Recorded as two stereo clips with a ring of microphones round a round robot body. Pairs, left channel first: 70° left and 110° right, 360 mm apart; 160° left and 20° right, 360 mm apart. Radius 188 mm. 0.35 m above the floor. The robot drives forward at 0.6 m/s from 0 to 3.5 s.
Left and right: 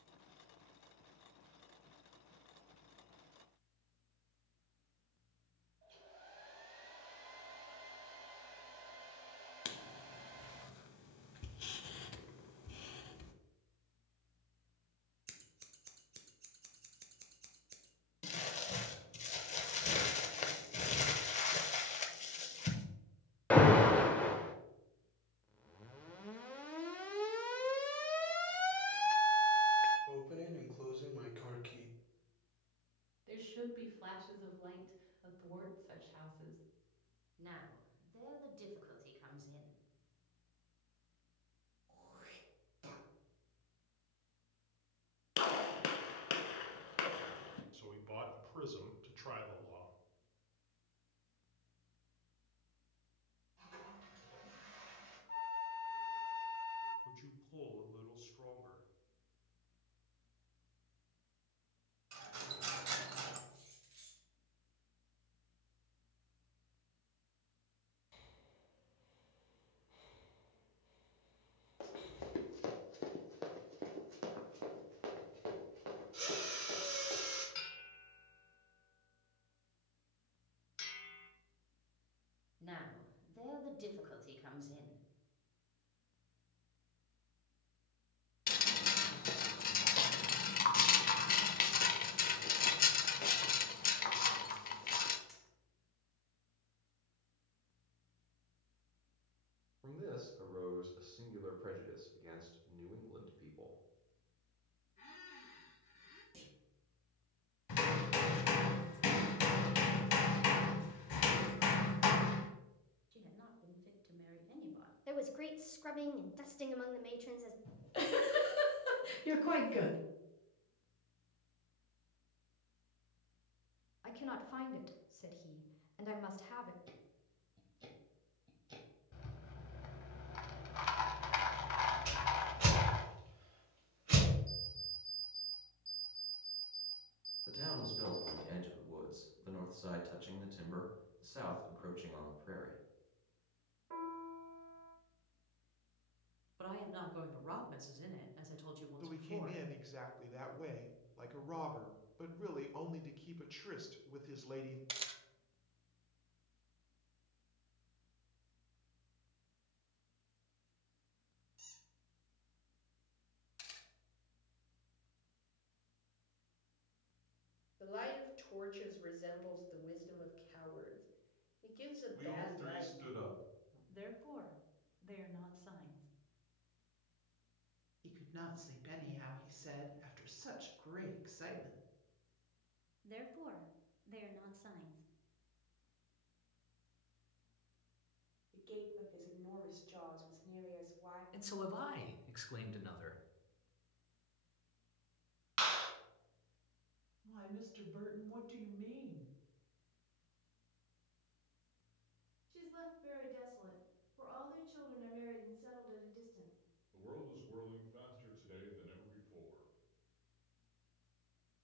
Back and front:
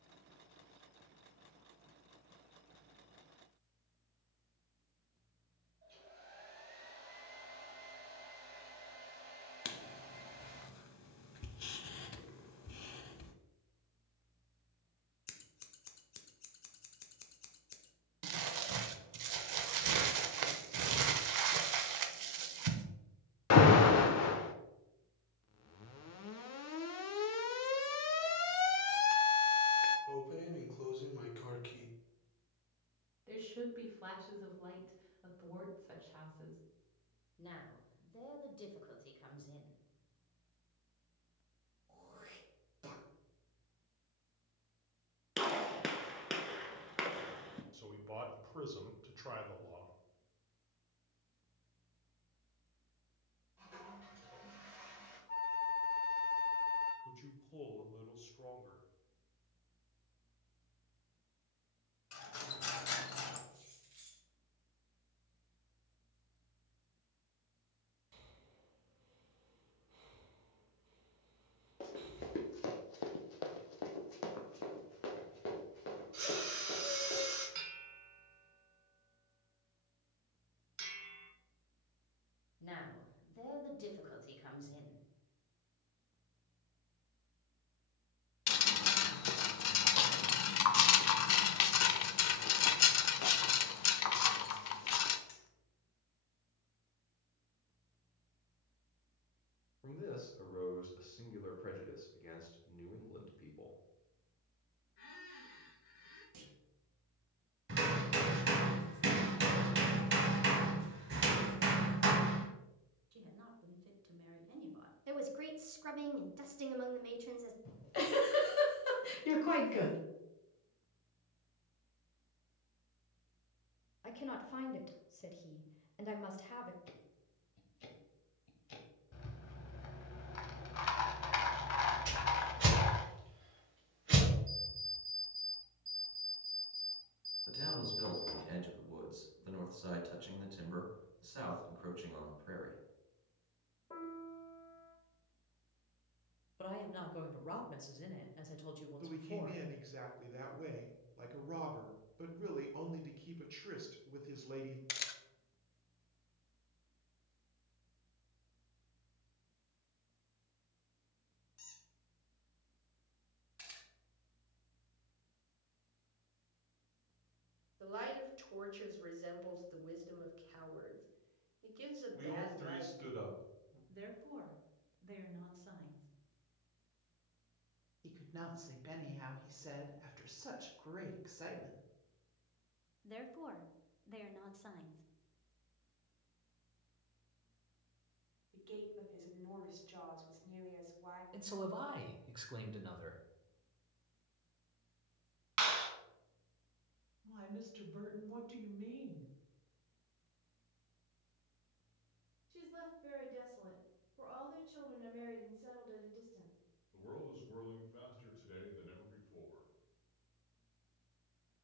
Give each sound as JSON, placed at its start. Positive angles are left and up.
{"t": 5.8, "sound": "a hair dryer", "azimuth_deg": -85, "distance_m": 1.6}
{"t": 9.7, "sound": "writing", "azimuth_deg": 110, "distance_m": 0.7}
{"t": 15.3, "sound": "scissors", "azimuth_deg": -170, "distance_m": 0.8}
{"t": 18.2, "sound": "crumpling", "azimuth_deg": 0, "distance_m": 0.7}
{"t": 23.5, "sound": "an alarm", "azimuth_deg": 150, "distance_m": 0.7}
{"t": 30.1, "sound": "keys jangling", "azimuth_deg": 160, "distance_m": 1.4}
{"t": 33.3, "sound": "a woman speaking", "azimuth_deg": -105, "distance_m": 2.5}
{"t": 37.4, "sound": "a woman speaking", "azimuth_deg": -130, "distance_m": 1.6}
{"t": 41.9, "sound": "throat clearing", "azimuth_deg": -100, "distance_m": 2.5}
{"t": 45.4, "sound": "a gunshot", "azimuth_deg": 65, "distance_m": 0.9}
{"t": 47.7, "sound": "a man speaking", "azimuth_deg": -100, "distance_m": 1.4}
{"t": 53.6, "sound": "a toilet flushing", "azimuth_deg": -105, "distance_m": 3.0}
{"t": 55.3, "sound": "a flute", "azimuth_deg": 110, "distance_m": 1.0}
{"t": 57.0, "sound": "a man speaking", "azimuth_deg": 90, "distance_m": 1.3}
{"t": 62.1, "sound": "cutlery clinking", "azimuth_deg": -155, "distance_m": 1.1}
{"t": 63.5, "sound": "keys jangling", "azimuth_deg": -90, "distance_m": 3.5}
{"t": 68.1, "sound": "breathing", "azimuth_deg": 30, "distance_m": 0.9}
{"t": 71.8, "sound": "running footsteps", "azimuth_deg": 85, "distance_m": 1.9}
{"t": 76.1, "sound": "a drill", "azimuth_deg": -60, "distance_m": 3.5}
{"t": 77.5, "sound": "a bell", "azimuth_deg": 20, "distance_m": 1.5}
{"t": 82.6, "sound": "a woman speaking", "azimuth_deg": 160, "distance_m": 2.5}
{"t": 88.5, "sound": "dripping", "azimuth_deg": 125, "distance_m": 0.6}
{"t": 95.3, "sound": "a dropped coin", "azimuth_deg": 160, "distance_m": 1.4}
{"t": 99.8, "sound": "a man speaking", "azimuth_deg": -175, "distance_m": 1.1}
{"t": 105.0, "sound": "a squeak", "azimuth_deg": 140, "distance_m": 2.0}
{"t": 106.3, "sound": "a clunk", "azimuth_deg": -45, "distance_m": 1.8}
{"t": 107.7, "sound": "hammering", "azimuth_deg": 35, "distance_m": 1.6}
{"t": 113.1, "sound": "a woman speaking", "azimuth_deg": -60, "distance_m": 1.7}
{"t": 115.1, "sound": "a woman speaking", "azimuth_deg": -20, "distance_m": 1.1}
{"t": 117.7, "sound": "a giggle", "azimuth_deg": 140, "distance_m": 1.8}
{"t": 124.0, "sound": "a woman speaking", "azimuth_deg": 95, "distance_m": 1.3}
{"t": 126.9, "sound": "ticking", "azimuth_deg": 170, "distance_m": 1.3}
{"t": 129.1, "sound": "a rattle", "azimuth_deg": 110, "distance_m": 0.9}
{"t": 132.1, "sound": "a whoosh", "azimuth_deg": -75, "distance_m": 1.7}
{"t": 134.5, "sound": "an alarm clock", "azimuth_deg": -65, "distance_m": 1.5}
{"t": 137.5, "sound": "a man speaking", "azimuth_deg": -35, "distance_m": 3.0}
{"t": 143.9, "sound": "a piano", "azimuth_deg": -130, "distance_m": 1.2}
{"t": 146.6, "sound": "a woman speaking", "azimuth_deg": -140, "distance_m": 1.4}
{"t": 149.0, "sound": "a man speaking", "azimuth_deg": -25, "distance_m": 1.2}
{"t": 154.9, "sound": "a camera shutter", "azimuth_deg": -170, "distance_m": 0.6}
{"t": 161.6, "sound": "a squeak", "azimuth_deg": 175, "distance_m": 2.0}
{"t": 163.6, "sound": "a camera shutter", "azimuth_deg": 60, "distance_m": 1.6}
{"t": 167.8, "sound": "a woman speaking", "azimuth_deg": 5, "distance_m": 1.6}
{"t": 172.1, "sound": "a man speaking", "azimuth_deg": -80, "distance_m": 2.5}
{"t": 173.9, "sound": "a woman speaking", "azimuth_deg": -30, "distance_m": 1.6}
{"t": 178.0, "sound": "a woman speaking", "azimuth_deg": -95, "distance_m": 1.2}
{"t": 183.0, "sound": "a woman speaking", "azimuth_deg": -115, "distance_m": 1.0}
{"t": 188.5, "sound": "a woman speaking", "azimuth_deg": -35, "distance_m": 2.5}
{"t": 191.3, "sound": "a man speaking", "azimuth_deg": 50, "distance_m": 1.0}
{"t": 195.6, "sound": "a clap", "azimuth_deg": -60, "distance_m": 2.5}
{"t": 197.2, "sound": "a woman speaking", "azimuth_deg": -65, "distance_m": 3.0}
{"t": 202.5, "sound": "a woman speaking", "azimuth_deg": -75, "distance_m": 1.4}
{"t": 206.9, "sound": "a man speaking", "azimuth_deg": -175, "distance_m": 1.8}